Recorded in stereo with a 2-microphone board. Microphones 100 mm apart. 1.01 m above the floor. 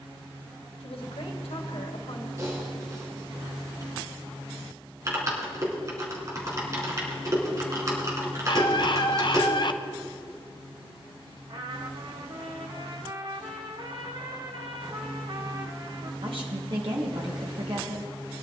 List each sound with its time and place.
0.8 s a woman speaking: 85° left, 3 m
2.4 s typing on a keyboard: 35° right (ahead or behind), 3.5 m
8.5 s a scream: 50° left (ahead or behind), 0.6 m
11.5 s a trumpet: 55° right (ahead or behind), 1.2 m
16.2 s a woman speaking: 60° right (ahead or behind), 2 m